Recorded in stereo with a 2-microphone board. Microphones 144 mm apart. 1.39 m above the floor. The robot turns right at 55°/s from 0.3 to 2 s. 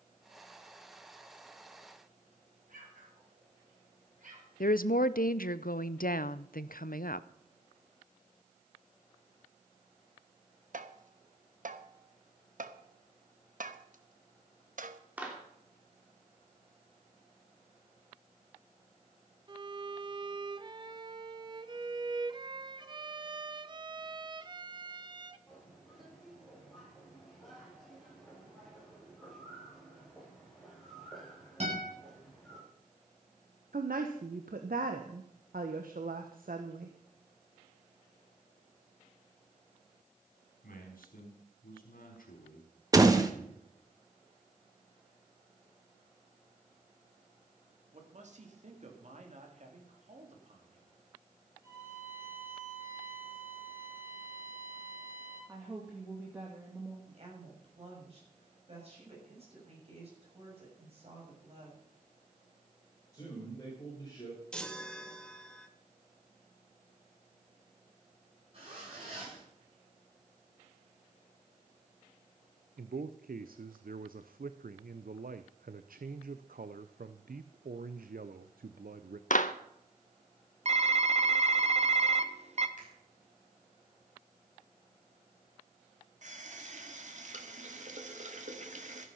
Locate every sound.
2.7 s an explosion: 70° right (ahead or behind), 4.5 m
4.6 s a woman speaking: 80° left, 0.6 m
10.7 s tapping: 65° right (ahead or behind), 1.1 m
15.2 s a clap: 10° right (ahead or behind), 3 m
19.5 s a violin: 30° right (ahead or behind), 0.7 m
25.5 s a bird: centre (ahead or behind), 6 m
31.6 s a guitar: 45° right (ahead or behind), 7.5 m
33.7 s a woman speaking: 75° right (ahead or behind), 1.2 m
40.6 s a man speaking: 80° left, 4.5 m
42.9 s a door slam: 25° right (ahead or behind), 1.4 m
47.9 s a man speaking: 55° right (ahead or behind), 3 m
51.6 s a violin: 20° right (ahead or behind), 9 m
55.5 s a woman speaking: 25° right (ahead or behind), 2.5 m
57.1 s a woman speaking: 45° right (ahead or behind), 7.5 m
63.1 s a man speaking: 25° left (ahead or behind), 6 m
64.5 s a chime: 5° left (ahead or behind), 1.2 m
68.5 s a zipper: 40° right (ahead or behind), 9 m
72.8 s a man speaking: 80° right, 0.6 m
79.3 s a clap: 60° left (ahead or behind), 0.9 m
80.7 s typing on a keyboard: 45° right (ahead or behind), 1.0 m
82.8 s a finger snap: 60° right (ahead or behind), 6.5 m
86.2 s a running tap: 55° right (ahead or behind), 2.0 m